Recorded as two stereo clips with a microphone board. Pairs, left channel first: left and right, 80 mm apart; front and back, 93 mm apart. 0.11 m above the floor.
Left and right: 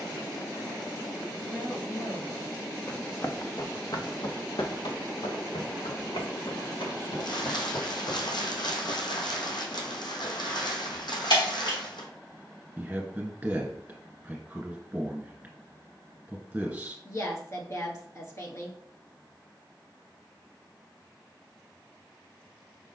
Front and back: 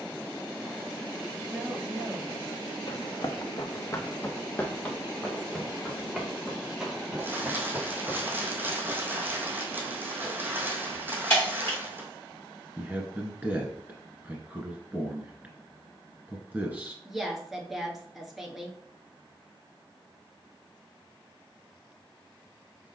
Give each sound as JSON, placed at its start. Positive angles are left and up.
{"t": 1.5, "sound": "a woman speaking", "azimuth_deg": 80, "distance_m": 2.0}
{"t": 2.9, "sound": "running footsteps", "azimuth_deg": 25, "distance_m": 1.2}
{"t": 7.2, "sound": "crumpling", "azimuth_deg": 110, "distance_m": 1.1}
{"t": 11.3, "sound": "breaking glass", "azimuth_deg": 70, "distance_m": 3.0}
{"t": 12.8, "sound": "a man speaking", "azimuth_deg": -135, "distance_m": 1.6}
{"t": 17.1, "sound": "a woman speaking", "azimuth_deg": 90, "distance_m": 1.3}